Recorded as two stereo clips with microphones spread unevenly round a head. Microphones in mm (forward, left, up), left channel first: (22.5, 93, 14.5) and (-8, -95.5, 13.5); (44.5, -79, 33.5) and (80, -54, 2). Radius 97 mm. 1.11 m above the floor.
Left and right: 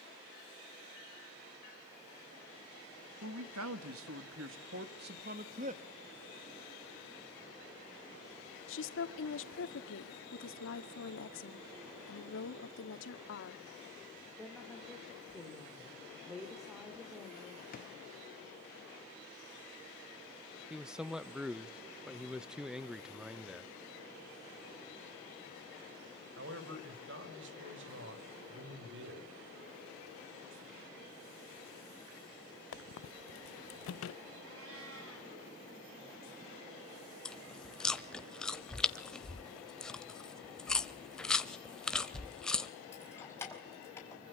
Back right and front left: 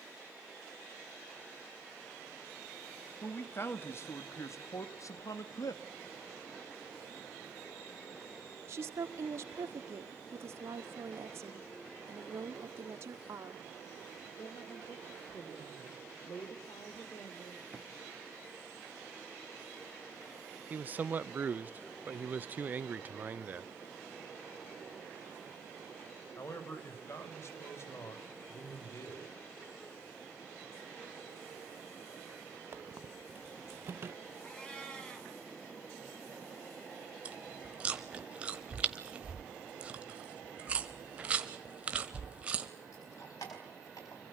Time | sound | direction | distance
3.2 | a man speaking | 100° right | 2 m
8.7 | a woman speaking | 60° left | 2 m
14.4 | a woman speaking | 170° left | 3.5 m
17.7 | a drawer | 130° left | 0.8 m
20.7 | a man speaking | 15° right | 0.6 m
26.4 | a man speaking | 130° right | 4 m
32.7 | a squeak | 60° left | 0.5 m
34.4 | a cat meowing | 80° right | 6.5 m
37.2 | chewing | 165° left | 0.9 m
42.9 | keys jangling | 160° left | 4.5 m